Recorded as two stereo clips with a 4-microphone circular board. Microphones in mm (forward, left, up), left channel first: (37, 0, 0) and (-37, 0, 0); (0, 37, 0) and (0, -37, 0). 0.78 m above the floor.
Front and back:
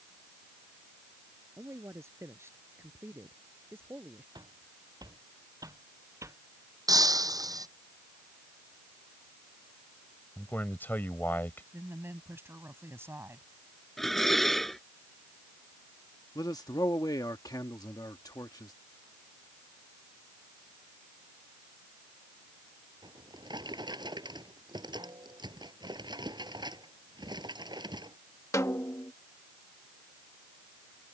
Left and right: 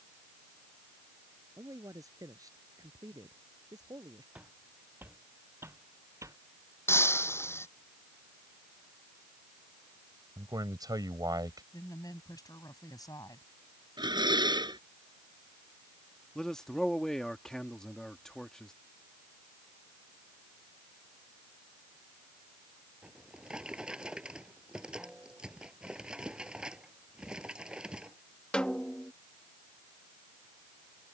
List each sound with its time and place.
1.6 s a man speaking: 130° right; by 4.2 s 120° right
4.3 s footsteps: 160° right; by 6.4 s 135° right
6.9 s breaking glass: 145° left
10.4 s a man speaking: 65° right
11.7 s a woman speaking: 125° left
14.0 s dishes clattering: 85° right
16.4 s a man speaking: 10° left
23.0 s a drawer: 170° right
28.5 s a snare drum: 20° left